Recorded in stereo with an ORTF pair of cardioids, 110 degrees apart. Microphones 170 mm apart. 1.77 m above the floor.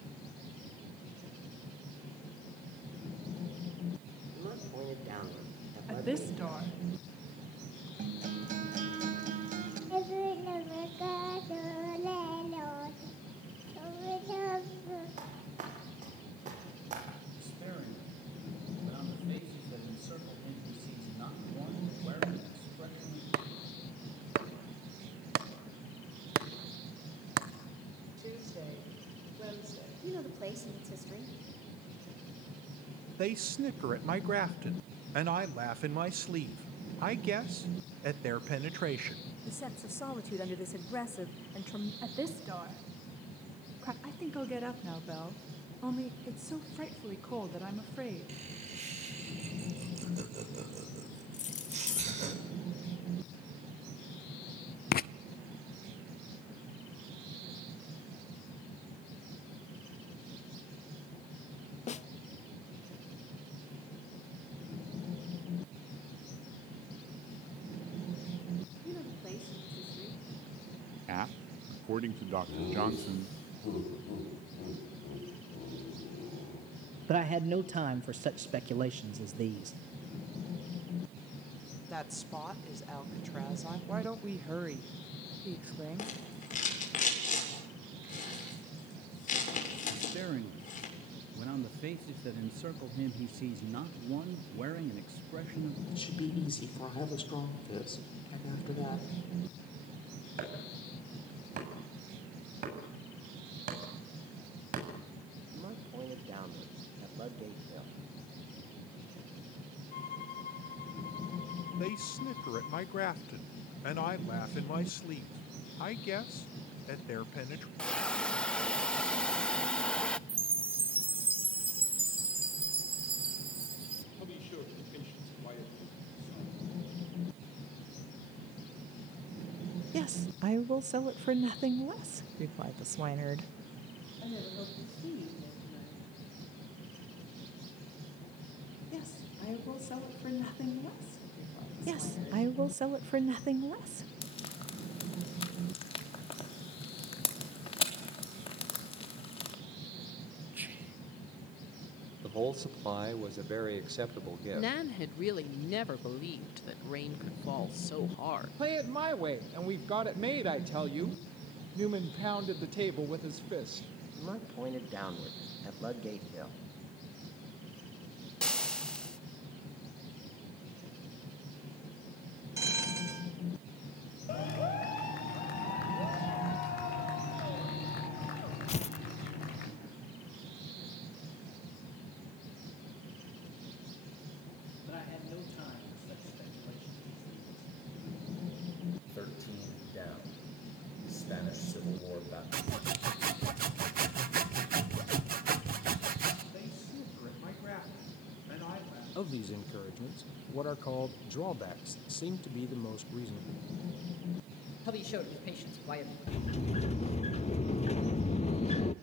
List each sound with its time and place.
4.3 s a man speaking: 50° right, 5.5 m
5.9 s a woman speaking: 5° right, 2.5 m
8.0 s a guitar: 55° right, 4 m
9.9 s singing: 10° right, 2.5 m
15.2 s footsteps: 50° right, 5.5 m
17.4 s a man speaking: 30° right, 8.5 m
22.2 s chopping: 65° right, 1.7 m
28.2 s a woman speaking: 20° right, 7.5 m
30.0 s a woman speaking: 20° right, 5 m
33.2 s a man speaking: 65° right, 1.1 m
39.5 s a woman speaking: 15° left, 2 m
42.0 s a woman speaking: 20° right, 3 m
44.0 s a woman speaking: 5° right, 1.8 m
48.3 s laughter: 40° right, 8.5 m
51.3 s keys jangling: 50° left, 2 m
54.9 s writing: 65° left, 0.5 m
61.9 s a snare drum: 45° left, 0.9 m
68.8 s a woman speaking: 10° left, 4.5 m
71.1 s a man speaking: 50° right, 0.7 m
72.5 s laughter: 65° left, 8.5 m
77.1 s a man speaking: 50° right, 0.6 m
81.9 s a woman speaking: straight ahead, 2.5 m
83.9 s a woman speaking: 10° right, 1.4 m
86.0 s a rattle: 50° left, 7.5 m
89.9 s a man speaking: 60° right, 1.1 m
95.9 s a woman speaking: 30° left, 5 m
100.4 s chopping: 55° right, 7.5 m
105.5 s a man speaking: 35° right, 2.5 m
109.9 s a violin: 60° left, 3 m
111.8 s a man speaking: 65° left, 0.6 m
117.8 s a hiss: 5° left, 0.7 m
120.3 s a chime: 35° right, 1.2 m
124.2 s a man speaking: 50° left, 4.5 m
129.9 s a woman speaking: 45° right, 0.6 m
134.2 s a woman speaking: 25° left, 5 m
138.9 s a woman speaking: 50° left, 4.5 m
141.9 s a woman speaking: 45° right, 0.8 m
144.2 s frying: 35° left, 3 m
150.5 s whispering: 10° right, 0.5 m
152.2 s a man speaking: 25° right, 1.9 m
154.5 s a woman speaking: 70° left, 0.6 m
158.6 s a woman speaking: 30° right, 1.1 m
164.2 s a man speaking: 5° right, 2.5 m
168.4 s frying: 5° left, 0.7 m
172.6 s a bell: 15° right, 3 m
174.3 s a clap: 65° left, 6.5 m
178.7 s tearing paper: 40° left, 0.6 m
184.9 s a man speaking: 50° left, 4.5 m
189.1 s a man speaking: 20° left, 7.5 m
192.5 s sawing: 60° right, 1.1 m
196.5 s a man speaking: 70° left, 4 m
199.2 s a man speaking: 30° left, 0.7 m
204.8 s a man speaking: 65° left, 3.5 m
206.3 s a sliding door: 40° left, 0.6 m